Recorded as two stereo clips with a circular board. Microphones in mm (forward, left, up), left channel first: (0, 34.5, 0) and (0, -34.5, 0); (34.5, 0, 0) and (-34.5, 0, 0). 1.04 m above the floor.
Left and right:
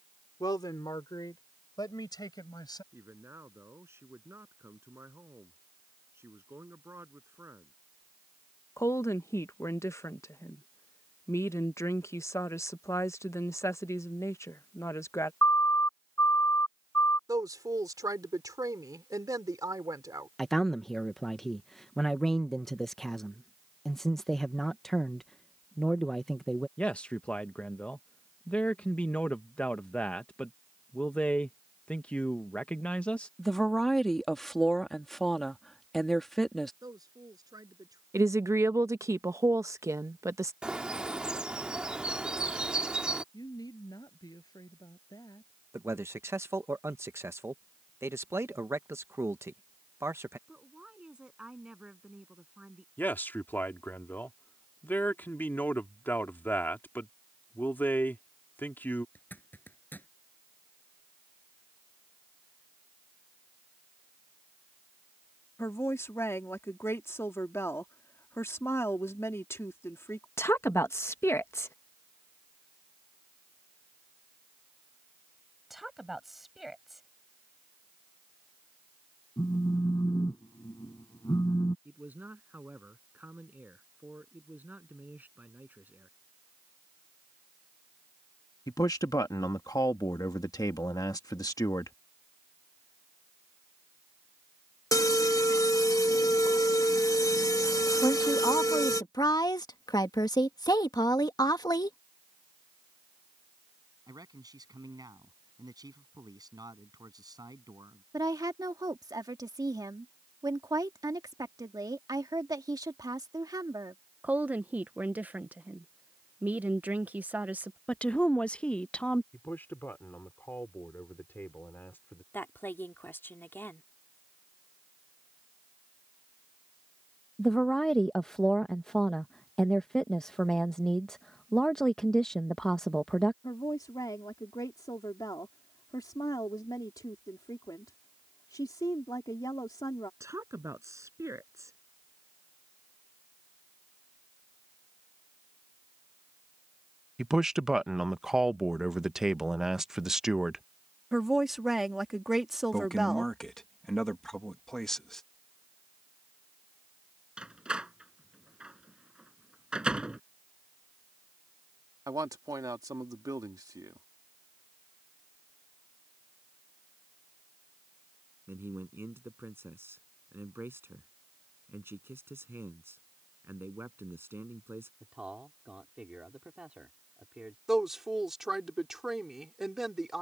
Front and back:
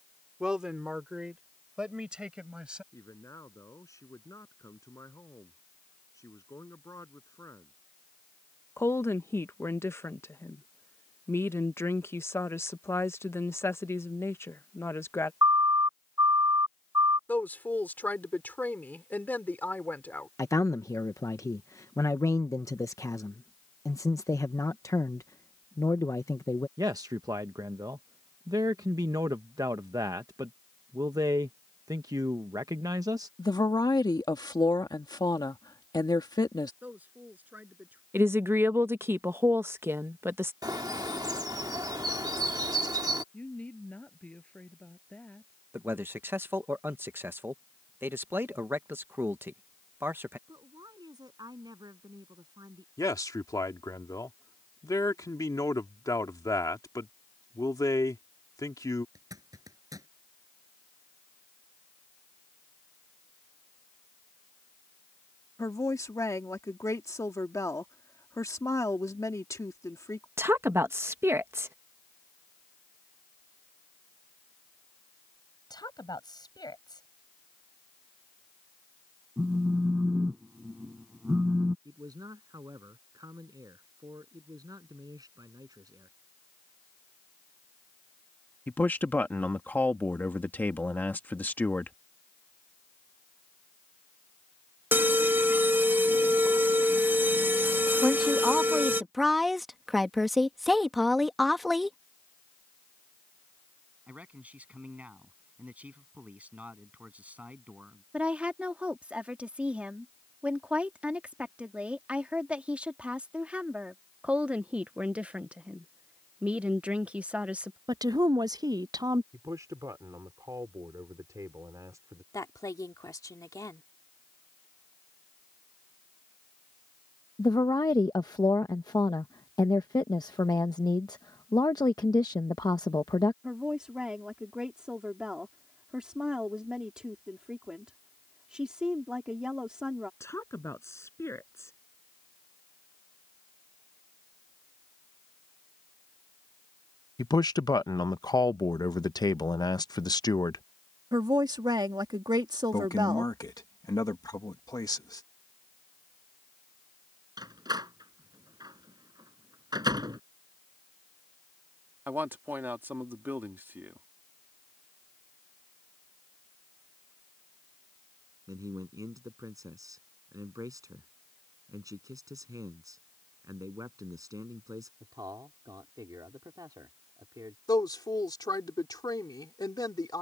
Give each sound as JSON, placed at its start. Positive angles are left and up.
{"t": 0.4, "sound": "a man speaking", "azimuth_deg": 105}
{"t": 2.9, "sound": "a man speaking", "azimuth_deg": -40}
{"t": 8.8, "sound": "a woman speaking", "azimuth_deg": 50}
{"t": 15.4, "sound": "a siren", "azimuth_deg": 145}
{"t": 17.3, "sound": "a woman speaking", "azimuth_deg": -65}
{"t": 20.4, "sound": "a man speaking", "azimuth_deg": 5}
{"t": 26.8, "sound": "a man speaking", "azimuth_deg": 160}
{"t": 33.4, "sound": "a woman speaking", "azimuth_deg": 5}
{"t": 36.8, "sound": "a woman speaking", "azimuth_deg": -115}
{"t": 38.1, "sound": "a woman speaking", "azimuth_deg": -130}
{"t": 40.6, "sound": "a bird", "azimuth_deg": -165}
{"t": 43.3, "sound": "a woman speaking", "azimuth_deg": 70}
{"t": 45.7, "sound": "a man speaking", "azimuth_deg": -130}
{"t": 50.5, "sound": "a woman speaking", "azimuth_deg": -165}
{"t": 53.0, "sound": "a man speaking", "azimuth_deg": 30}
{"t": 59.1, "sound": "a zipper", "azimuth_deg": 150}
{"t": 65.6, "sound": "a woman speaking", "azimuth_deg": 40}
{"t": 70.4, "sound": "a woman speaking", "azimuth_deg": 135}
{"t": 75.7, "sound": "a woman speaking", "azimuth_deg": 0}
{"t": 79.4, "sound": "a phone buzzing", "azimuth_deg": 115}
{"t": 81.8, "sound": "a man speaking", "azimuth_deg": -155}
{"t": 88.7, "sound": "a man speaking", "azimuth_deg": 65}
{"t": 94.9, "sound": "an alarm", "azimuth_deg": 120}
{"t": 98.0, "sound": "a woman speaking", "azimuth_deg": 95}
{"t": 104.1, "sound": "a man speaking", "azimuth_deg": -110}
{"t": 108.1, "sound": "a woman speaking", "azimuth_deg": -110}
{"t": 114.2, "sound": "a woman speaking", "azimuth_deg": -130}
{"t": 117.9, "sound": "a woman speaking", "azimuth_deg": 165}
{"t": 119.3, "sound": "a man speaking", "azimuth_deg": 150}
{"t": 122.3, "sound": "a woman speaking", "azimuth_deg": 30}
{"t": 127.4, "sound": "a woman speaking", "azimuth_deg": 10}
{"t": 133.4, "sound": "a woman speaking", "azimuth_deg": 105}
{"t": 140.2, "sound": "a woman speaking", "azimuth_deg": -45}
{"t": 147.2, "sound": "a man speaking", "azimuth_deg": -5}
{"t": 151.1, "sound": "a woman speaking", "azimuth_deg": -175}
{"t": 152.7, "sound": "a man speaking", "azimuth_deg": 10}
{"t": 157.4, "sound": "a door slam", "azimuth_deg": -165}
{"t": 162.1, "sound": "a man speaking", "azimuth_deg": -120}
{"t": 168.5, "sound": "a man speaking", "azimuth_deg": -145}
{"t": 175.0, "sound": "a man speaking", "azimuth_deg": -165}
{"t": 177.7, "sound": "a woman speaking", "azimuth_deg": -5}